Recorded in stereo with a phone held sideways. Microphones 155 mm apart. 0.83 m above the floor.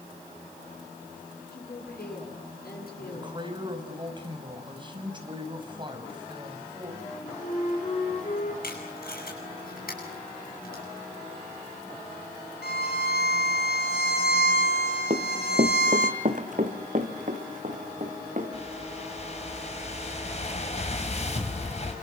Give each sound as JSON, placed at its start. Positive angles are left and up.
{"t": 1.5, "sound": "a woman speaking", "side_deg": 75, "distance_m": 9.0}
{"t": 3.0, "sound": "a woman speaking", "side_deg": -30, "distance_m": 5.5}
{"t": 7.0, "sound": "a flute", "side_deg": 55, "distance_m": 5.5}
{"t": 8.6, "sound": "tape being pulled", "side_deg": 75, "distance_m": 8.5}
{"t": 12.6, "sound": "a violin", "side_deg": 85, "distance_m": 4.0}
{"t": 15.1, "sound": "running footsteps", "side_deg": -50, "distance_m": 1.3}
{"t": 18.5, "sound": "a whoosh", "side_deg": 45, "distance_m": 4.0}